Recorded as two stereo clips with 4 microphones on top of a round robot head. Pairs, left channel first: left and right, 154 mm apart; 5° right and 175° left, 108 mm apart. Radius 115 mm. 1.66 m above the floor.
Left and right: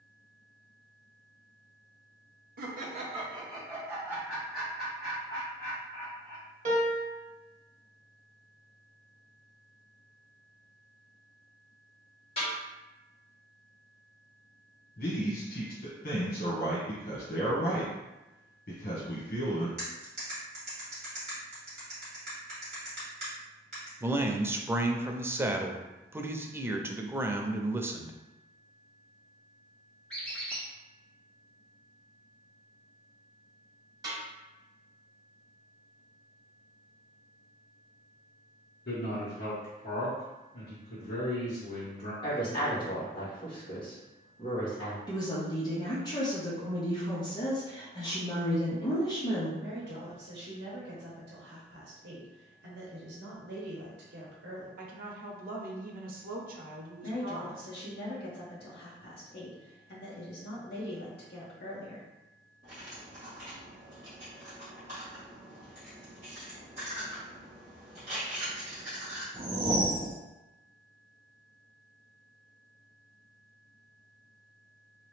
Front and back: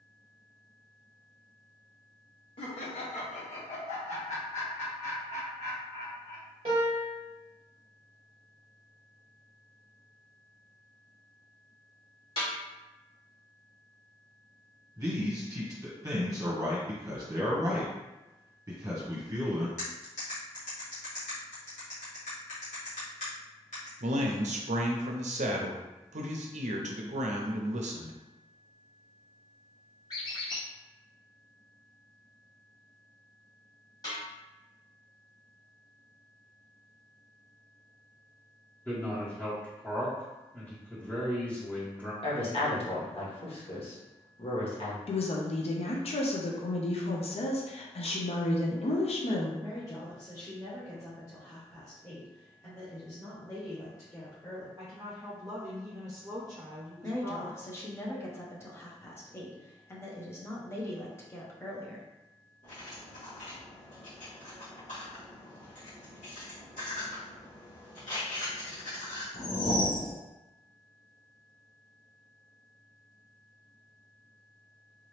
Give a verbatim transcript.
These teach that things are right because they are right, because we feel them. Blaine sprang from the saddle, put his ear to the ground, and listened. Could not have helped Park, and he could very easily drown. Erbus Anatole, la Fuscus, Ruris and... She was a leading actress of the Comédie Française, and she married an Englishman. Mary Jollop says she never gets up until half past eight, and that it is not ladylike to get up early. I cannot help loving even a slow child who is Mary dull. Jollop says she never gets up until half past eight, and that it is not ladylike to get up earlier.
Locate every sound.
2.6 s laughter: 55° right, 0.8 m; by 6.4 s 10° left, 2.5 m
6.7 s a piano: 125° right, 1.0 m
12.4 s a snare drum: 30° left, 2.0 m
15.0 s a man speaking: 115° left, 1.0 m
19.8 s cutlery clinking: 35° right, 1.8 m
24.0 s a man speaking: 165° right, 0.5 m
30.1 s a squeak: 5° left, 0.6 m
34.0 s a snare drum: 40° right, 1.6 m
38.9 s a man speaking: 70° left, 1.3 m
42.2 s a woman speaking: 25° left, 1.6 m
45.1 s a woman speaking: 25° left, 0.7 m
49.6 s a woman speaking: 80° right, 0.9 m
54.8 s a woman speaking: 115° right, 0.7 m
57.0 s a woman speaking: 60° left, 0.7 m
62.6 s cutlery clinking: 35° right, 1.6 m
69.3 s a whoosh: 25° right, 0.7 m